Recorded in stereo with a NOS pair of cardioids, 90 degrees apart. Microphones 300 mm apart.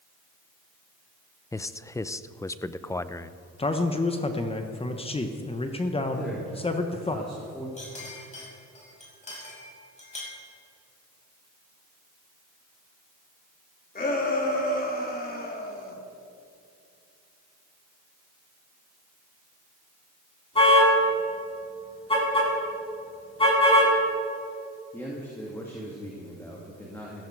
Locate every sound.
1.5 s a man speaking: 10° left, 0.6 m
3.6 s a man speaking: 20° left, 1.2 m
6.2 s a man speaking: straight ahead, 3.5 m
7.8 s a clink: 25° left, 6.5 m
13.9 s a shout: 30° left, 4 m
20.6 s a car horn: 20° left, 6.5 m
24.9 s a man speaking: 10° left, 2.5 m